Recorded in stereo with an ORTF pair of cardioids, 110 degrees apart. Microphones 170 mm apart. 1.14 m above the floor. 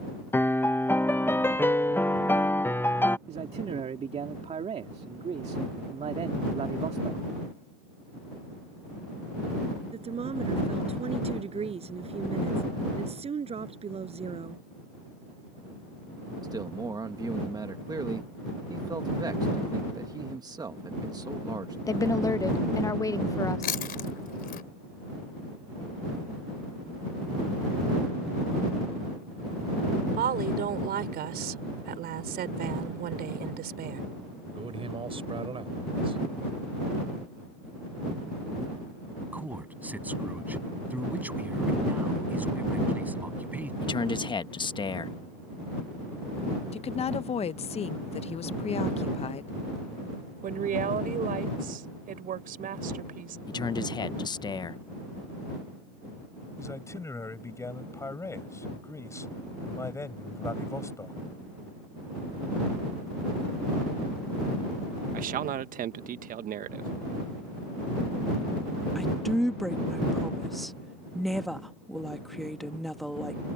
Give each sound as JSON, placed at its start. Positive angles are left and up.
{"t": 0.3, "sound": "a piano", "azimuth_deg": 15}
{"t": 3.3, "sound": "a man speaking", "azimuth_deg": -40}
{"t": 9.9, "sound": "a woman speaking", "azimuth_deg": -35}
{"t": 16.4, "sound": "a man speaking", "azimuth_deg": -25}
{"t": 21.9, "sound": "a woman speaking", "azimuth_deg": 20}
{"t": 23.6, "sound": "chewing", "azimuth_deg": 60}
{"t": 30.2, "sound": "a woman speaking", "azimuth_deg": -70}
{"t": 34.5, "sound": "a man speaking", "azimuth_deg": -35}
{"t": 39.3, "sound": "a man speaking", "azimuth_deg": -10}
{"t": 43.8, "sound": "a man speaking", "azimuth_deg": 30}
{"t": 46.7, "sound": "a woman speaking", "azimuth_deg": 40}
{"t": 50.4, "sound": "a woman speaking", "azimuth_deg": -55}
{"t": 53.5, "sound": "a man speaking", "azimuth_deg": 25}
{"t": 56.6, "sound": "a man speaking", "azimuth_deg": 15}
{"t": 65.1, "sound": "a man speaking", "azimuth_deg": -55}
{"t": 69.0, "sound": "a woman speaking", "azimuth_deg": 0}